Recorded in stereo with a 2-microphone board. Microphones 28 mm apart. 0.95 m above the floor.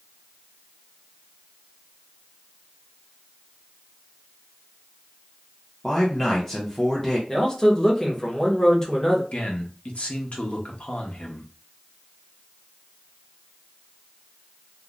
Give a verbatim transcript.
Five nights and four days. They all stood looking from one road to another. Again, it seemed to look upon him.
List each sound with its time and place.
5.8 s a man speaking: 20° left (ahead or behind), 0.6 m
7.3 s a man speaking: 25° left (ahead or behind), 0.9 m
9.3 s a man speaking: 60° left (ahead or behind), 0.8 m